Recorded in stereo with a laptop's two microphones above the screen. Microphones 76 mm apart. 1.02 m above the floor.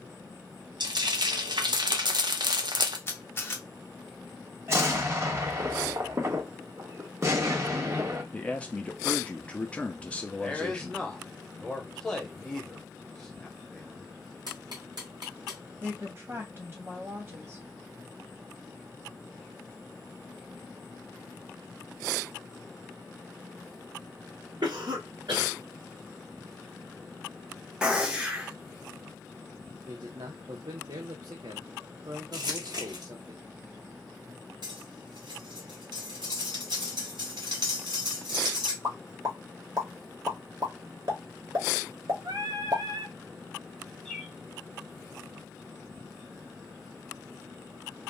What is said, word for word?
He asked me to urge you to return to civilization. There is not, nor play either. They've been tracked into my lodges. He did not open their lips again during the whole space of it.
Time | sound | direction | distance
0.8 | frying | 75° right (ahead or behind) | 0.6 m
3.1 | a camera shutter | 30° left (ahead or behind) | 0.7 m
4.7 | an explosion | 40° right (ahead or behind) | 1.1 m
8.3 | a man speaking | 15° left (ahead or behind) | 0.7 m
10.4 | a man speaking | 5° left (ahead or behind) | 0.8 m
14.5 | ticking | 65° right (ahead or behind) | 1.3 m
15.8 | a woman speaking | 40° right (ahead or behind) | 1.7 m
24.6 | a cough | 80° right | 1.2 m
27.8 | a gunshot | 10° right (ahead or behind) | 0.7 m
29.9 | a man speaking | 80° right | 0.6 m
32.3 | crumpling | 65° right (ahead or behind) | 1.2 m
34.6 | cutlery clinking | 75° right (ahead or behind) | 1.3 m
38.8 | a pop | 60° right (ahead or behind) | 1.4 m
42.2 | singing | 60° right (ahead or behind) | 0.5 m
44.0 | a bird | 5° left (ahead or behind) | 0.8 m